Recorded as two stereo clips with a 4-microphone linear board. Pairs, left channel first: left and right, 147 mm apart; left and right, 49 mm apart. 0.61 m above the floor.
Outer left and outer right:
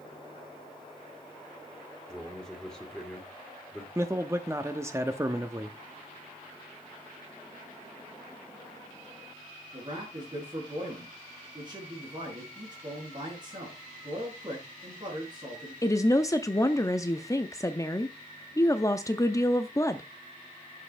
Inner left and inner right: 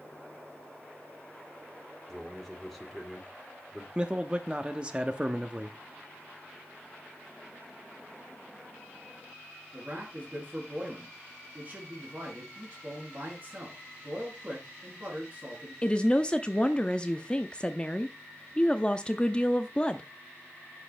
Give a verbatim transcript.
Rowan is of this opinion. Smith Oldwick nodded his head affirmatively. The rack is good for boiling. It should be divided, each bone by itself, boiled quick and buttered, salted. It is no such wonder as you think, said Mary. You have lost a good deal of blood.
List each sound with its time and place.
2.1 s a man speaking: 5° left (ahead or behind), 1.9 m
4.0 s a man speaking: 20° right (ahead or behind), 0.8 m
9.7 s a man speaking: 30° right (ahead or behind), 6 m
15.8 s a woman speaking: 20° left (ahead or behind), 0.6 m